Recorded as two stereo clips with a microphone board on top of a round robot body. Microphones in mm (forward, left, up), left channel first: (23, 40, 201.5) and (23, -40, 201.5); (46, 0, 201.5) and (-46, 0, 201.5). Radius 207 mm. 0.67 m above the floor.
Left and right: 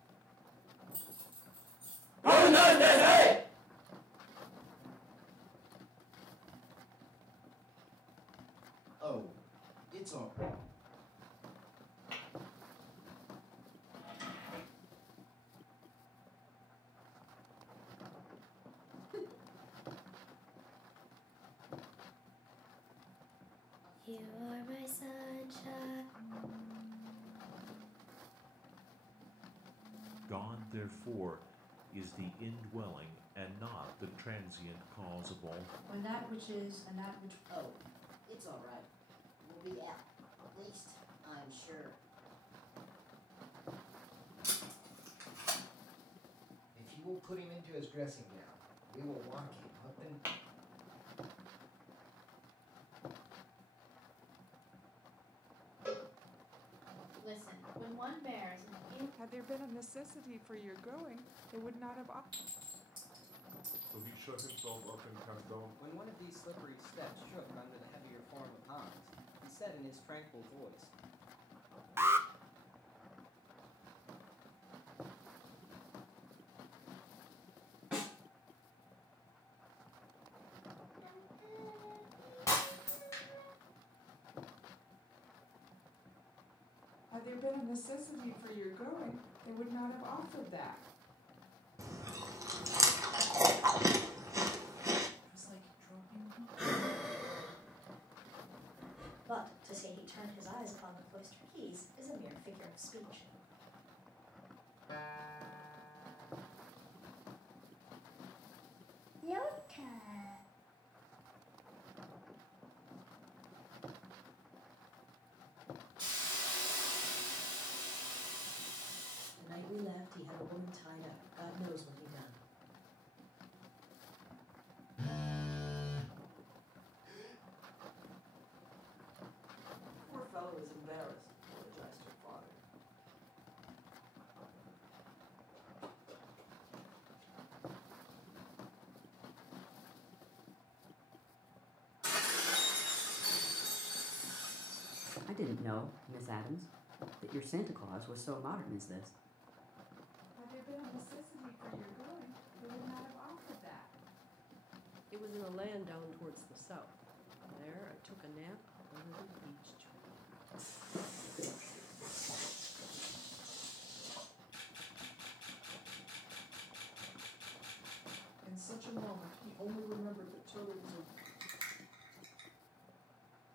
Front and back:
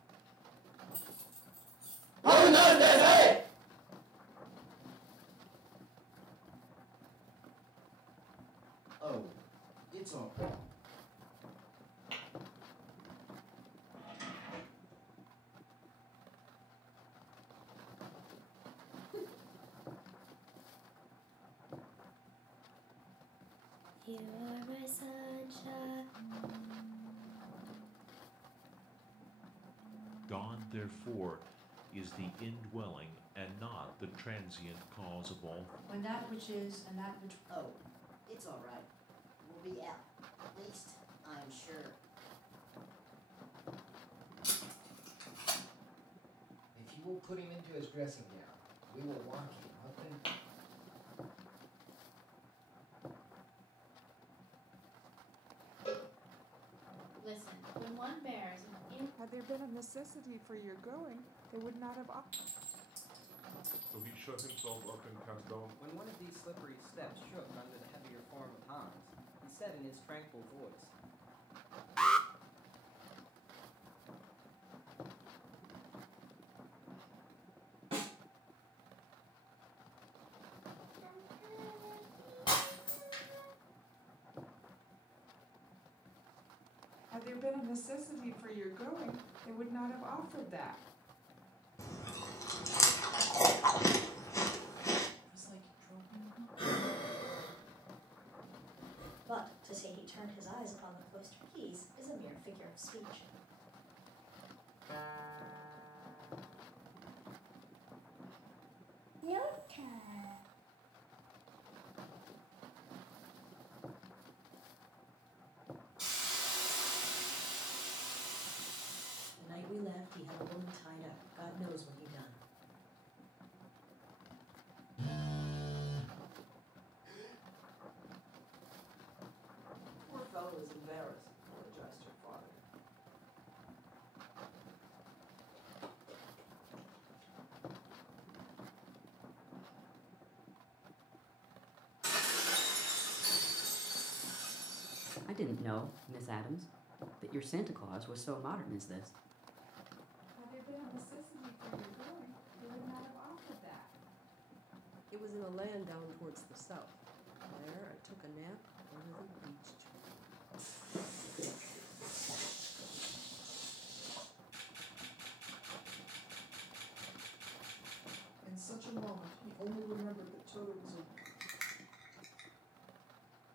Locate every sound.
0.9 s keys jangling: 75° right, 1.5 m; by 2.1 s 105° right, 1.7 m
2.2 s a shout: 150° right, 0.7 m
9.0 s a man speaking: 175° right, 2 m
10.4 s a thud: 160° right, 2 m
12.1 s tapping: 160° left, 1.0 m
13.9 s a drawer: 130° right, 3 m
19.1 s a giggle: 10° right, 1.1 m
23.8 s singing: 175° right, 0.6 m
26.1 s a pop: 175° right, 1.4 m
30.3 s a man speaking: 75° right, 0.6 m
35.9 s a woman speaking: 90° right, 1.9 m
37.5 s a man speaking: 90° right, 1.6 m
44.4 s tape being pulled: 35° right, 0.7 m
46.8 s a man speaking: 145° right, 3 m
50.2 s tapping: 30° right, 0.8 m
55.9 s a cowbell: 20° right, 1.2 m
57.2 s a woman speaking: 135° right, 3 m
59.2 s a woman speaking: 165° right, 0.5 m
62.3 s a clink: 115° right, 3 m
63.9 s a man speaking: 105° right, 0.9 m
65.8 s a man speaking: 65° left, 0.9 m
72.0 s an alarm: 75° right, 0.6 m
77.9 s a snare drum: 160° right, 1.8 m
81.0 s singing: 125° left, 1.2 m
82.5 s breaking glass: 35° left, 1.0 m
87.1 s a woman speaking: 85° left, 1.5 m
91.8 s chewing: 50° right, 0.8 m
95.2 s a woman speaking: 145° right, 2.5 m
96.6 s breathing: 5° right, 1.5 m
99.3 s a woman speaking: 155° right, 3 m
104.9 s a guitar: 60° left, 1.1 m
109.2 s a child speaking: 170° right, 0.6 m
116.0 s a hiss: 100° right, 2.5 m
119.4 s a woman speaking: 120° right, 1.5 m
125.0 s a phone buzzing: 15° left, 0.6 m
127.0 s a gasp: 150° right, 3 m
129.9 s a woman speaking: 145° right, 2.5 m
135.5 s running footsteps: 150° right, 1.8 m; by 137.3 s 130° right, 2.5 m
142.0 s dishes clattering: 120° right, 2.5 m
145.2 s a man speaking: 100° right, 0.9 m
150.4 s a woman speaking: 165° left, 1.6 m
155.1 s a woman speaking: 150° right, 0.8 m
160.6 s footsteps: 35° right, 0.6 m; by 164.3 s 155° right, 3 m
164.5 s a camera shutter: 125° left, 1.2 m
168.4 s a woman speaking: 135° right, 2.5 m
171.2 s a rattle: 95° right, 0.6 m